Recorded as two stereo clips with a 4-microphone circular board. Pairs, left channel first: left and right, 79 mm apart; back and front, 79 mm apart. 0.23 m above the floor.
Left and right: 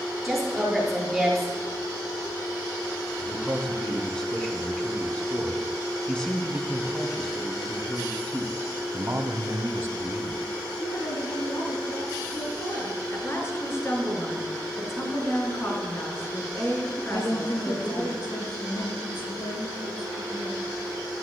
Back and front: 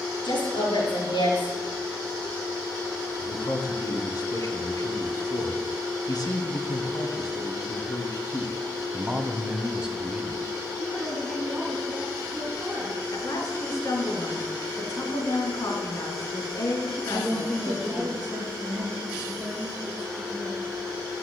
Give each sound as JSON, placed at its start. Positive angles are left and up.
{"t": 0.2, "sound": "a woman speaking", "azimuth_deg": 180, "distance_m": 5.0}
{"t": 3.2, "sound": "a man speaking", "azimuth_deg": 170, "distance_m": 2.5}
{"t": 8.9, "sound": "a man speaking", "azimuth_deg": -65, "distance_m": 1.4}
{"t": 10.8, "sound": "a woman speaking", "azimuth_deg": 75, "distance_m": 2.5}
{"t": 13.1, "sound": "a woman speaking", "azimuth_deg": 145, "distance_m": 3.5}
{"t": 17.1, "sound": "a woman speaking", "azimuth_deg": 70, "distance_m": 4.0}